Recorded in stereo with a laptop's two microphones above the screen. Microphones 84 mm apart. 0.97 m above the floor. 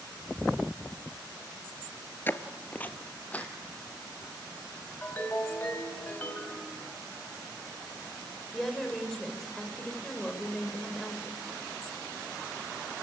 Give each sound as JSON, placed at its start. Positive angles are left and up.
{"t": 2.3, "sound": "footsteps", "side_deg": 25, "distance_m": 1.1}
{"t": 5.0, "sound": "a ringtone", "side_deg": 20, "distance_m": 5.0}
{"t": 8.5, "sound": "a woman speaking", "side_deg": 5, "distance_m": 5.0}